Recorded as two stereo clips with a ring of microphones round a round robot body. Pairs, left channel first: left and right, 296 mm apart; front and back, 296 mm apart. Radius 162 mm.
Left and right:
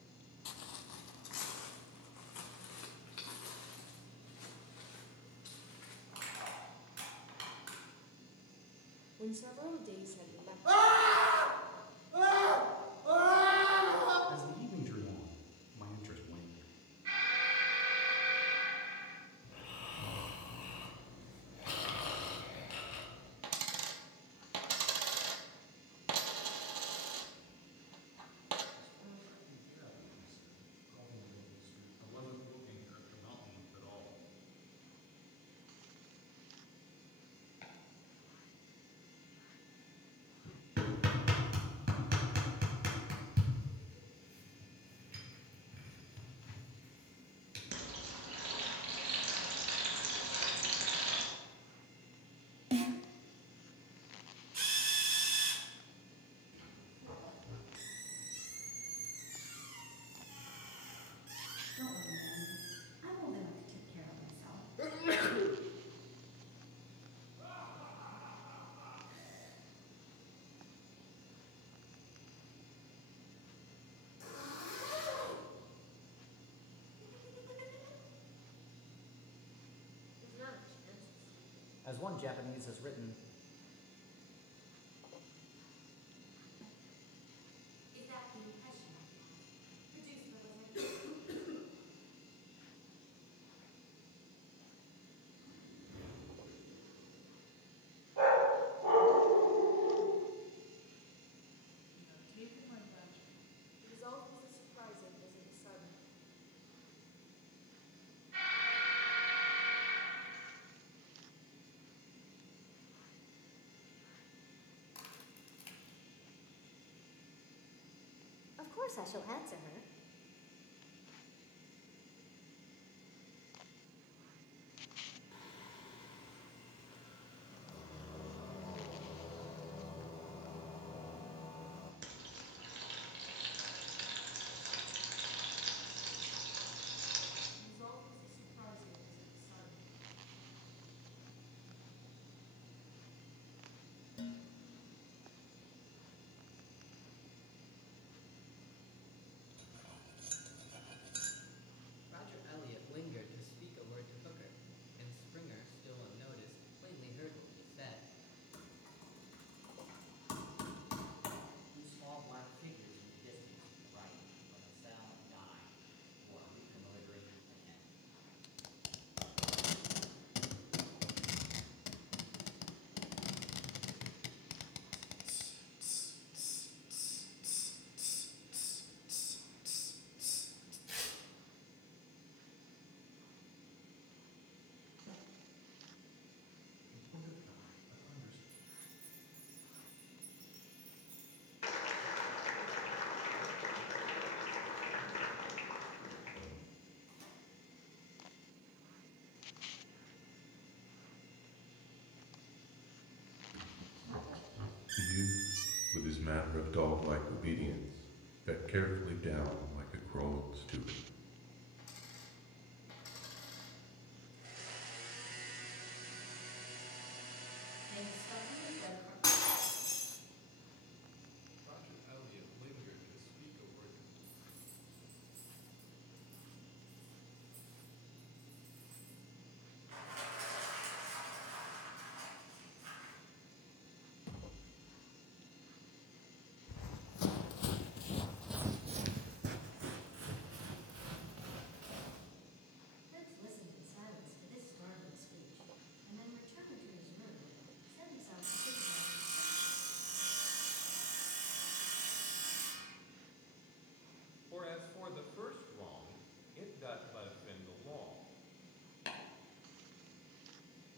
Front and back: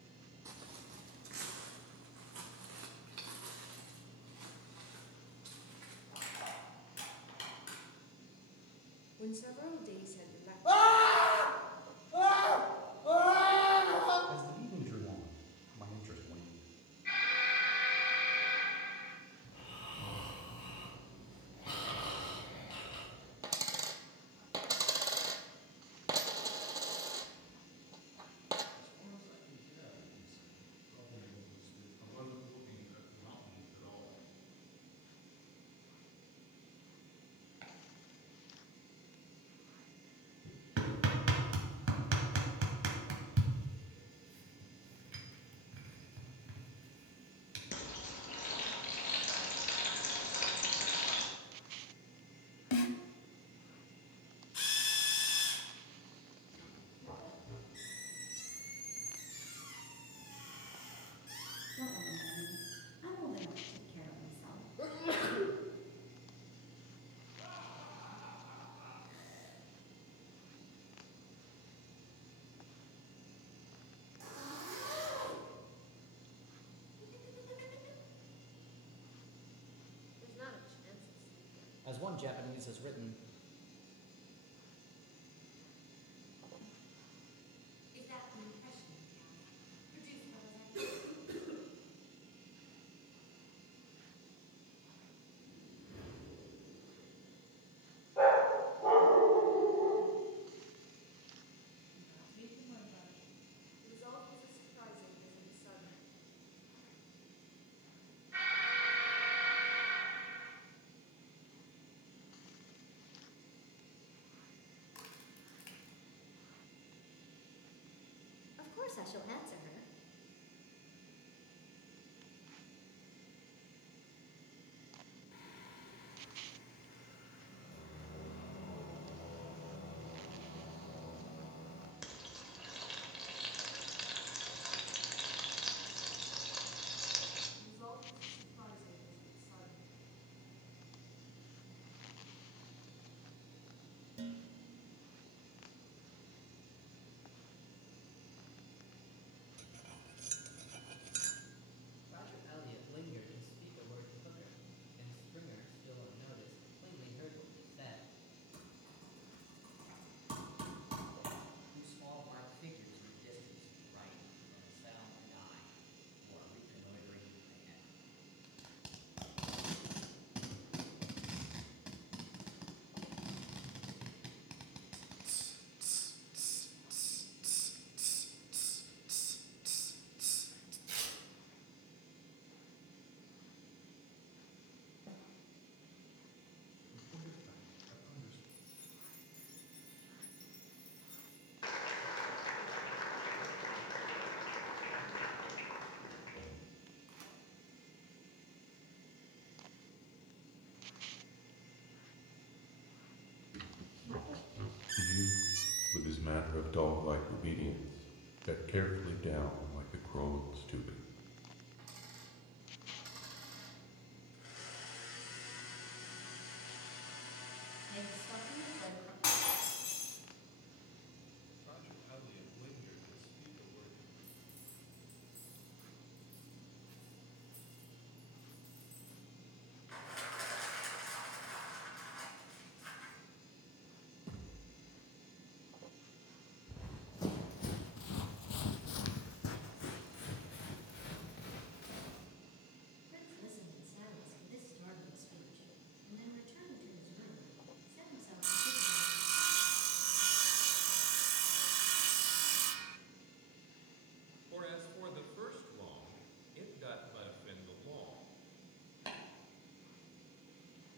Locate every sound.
0.5 s footsteps: 100° left, 0.7 m; by 6.0 s 140° left, 4 m
6.1 s crushing: 60° right, 4 m
9.2 s a woman speaking: 35° right, 1.1 m
10.7 s a scream: 65° right, 2 m
14.3 s a man speaking: 100° left, 1.5 m
17.1 s an alarm: 55° right, 4.5 m
19.4 s snoring: 75° left, 1.8 m
23.4 s a dropped coin: 105° right, 0.8 m
28.8 s a man speaking: 60° right, 5 m
32.0 s a man speaking: 65° left, 3 m
37.6 s chopping: 150° left, 2 m
40.8 s hammering: 145° right, 2 m
47.7 s frying: 60° right, 2.5 m
52.7 s a snare drum: 20° right, 0.9 m
54.5 s a drill: 35° right, 2.5 m
56.5 s a squeak: 60° right, 5 m
61.8 s a woman speaking: 70° right, 5 m
64.8 s a sneeze: 65° left, 1.2 m
67.4 s laughter: 120° right, 5 m
69.0 s a squeak: 45° right, 2.5 m
74.2 s a zipper: 145° left, 4 m
77.0 s laughter: 65° right, 3 m
80.2 s a woman speaking: 90° right, 1.5 m
81.8 s a man speaking: 160° left, 0.8 m
86.6 s a snare drum: 10° right, 1.8 m
87.9 s a woman speaking: 55° right, 4.5 m
90.7 s a cough: 140° left, 4 m
95.3 s a whoosh: 80° right, 5 m
98.2 s a dog barking: 85° right, 5 m
102.0 s a woman speaking: 60° left, 2.5 m
103.8 s a woman speaking: 35° left, 1.4 m
108.3 s an alarm: 100° right, 5 m
115.0 s a crack: 25° left, 2.5 m
118.6 s a woman speaking: 15° left, 1.0 m
125.3 s singing: 30° left, 0.8 m
132.0 s frying: 90° right, 1.5 m
137.6 s a woman speaking: 40° left, 2.5 m
144.2 s dishes clattering: 140° left, 0.5 m
149.6 s cutlery clinking: 145° right, 0.5 m
152.1 s a man speaking: 55° left, 1.1 m
158.5 s typing on a keyboard: 110° left, 3 m
161.7 s a man speaking: 130° right, 3 m
168.4 s tape being pulled: 95° left, 0.6 m
174.9 s a hiss: 155° left, 0.8 m
180.9 s tearing paper: straight behind, 1.8 m
185.1 s a snare drum: 105° right, 1.9 m
186.9 s a man speaking: 70° right, 5 m
188.5 s keys jangling: 75° right, 3 m
191.6 s a clap: 55° left, 1.3 m
197.1 s a microwave: 150° right, 2.5 m
203.5 s a squeak: 120° right, 0.7 m
205.0 s a man speaking: 60° right, 1.1 m
211.8 s a dropped coin: 140° left, 3 m
214.3 s a blender: 35° right, 1.3 m
217.9 s a woman speaking: 85° right, 4 m
219.2 s breaking glass: 15° left, 1.7 m
221.7 s a man speaking: 50° right, 1.8 m
224.2 s keys jangling: 85° right, 5 m
229.9 s crushing: 90° right, 3 m
234.3 s a thud: 105° left, 2.5 m
236.7 s running footsteps: 90° left, 1.1 m; by 242.3 s 55° right, 2.5 m
243.1 s a woman speaking: 120° right, 3 m
248.4 s sawing: 155° right, 0.5 m
254.5 s a man speaking: 170° left, 1.3 m
259.1 s tapping: 110° left, 1.6 m